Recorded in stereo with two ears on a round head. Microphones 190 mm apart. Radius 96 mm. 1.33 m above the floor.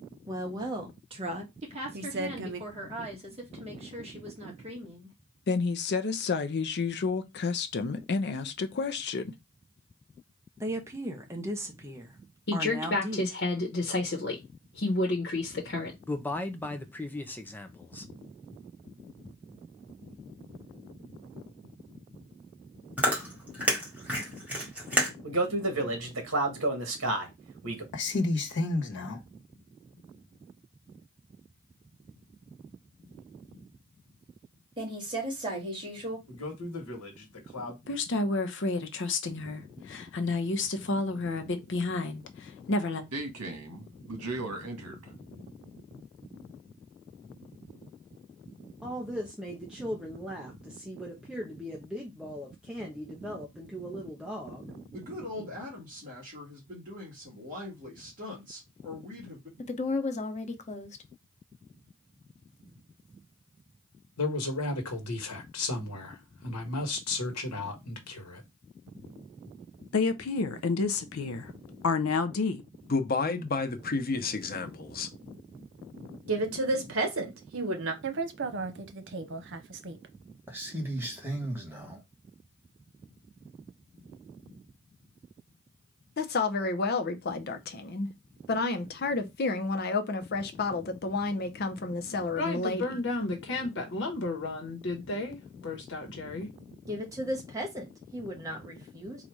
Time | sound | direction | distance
0.3 | a woman speaking | 15° right (ahead or behind) | 1.4 m
1.6 | a woman speaking | 30° right (ahead or behind) | 2 m
5.5 | a woman speaking | 50° left (ahead or behind) | 0.6 m
10.6 | a woman speaking | 15° right (ahead or behind) | 0.8 m
12.5 | a woman speaking | 50° left (ahead or behind) | 1.1 m
16.1 | a man speaking | 10° left (ahead or behind) | 0.6 m
23.0 | chewing | 5° right (ahead or behind) | 1.9 m
25.2 | a man speaking | 60° right (ahead or behind) | 1.7 m
27.9 | a man speaking | 60° left (ahead or behind) | 1.1 m
34.8 | a woman speaking | 20° right (ahead or behind) | 2.5 m
36.3 | a man speaking | 80° left | 1.3 m
37.9 | a woman speaking | 55° left (ahead or behind) | 0.8 m
43.1 | a man speaking | 75° right (ahead or behind) | 1.5 m
48.8 | a woman speaking | 5° right (ahead or behind) | 0.8 m
54.9 | a woman speaking | 40° right (ahead or behind) | 1.8 m
59.6 | a woman speaking | 35° left (ahead or behind) | 0.9 m
64.2 | a man speaking | 85° left | 1.4 m
69.9 | a woman speaking | 65° left (ahead or behind) | 0.5 m
72.9 | a man speaking | 45° left (ahead or behind) | 0.8 m
76.3 | a woman speaking | 65° right (ahead or behind) | 1.3 m
78.0 | a woman speaking | 60° right (ahead or behind) | 0.9 m
80.5 | a man speaking | 10° right (ahead or behind) | 1.3 m
86.2 | a woman speaking | 45° left (ahead or behind) | 0.8 m
92.4 | a woman speaking | 55° left (ahead or behind) | 1.1 m
96.9 | a woman speaking | 15° right (ahead or behind) | 1.1 m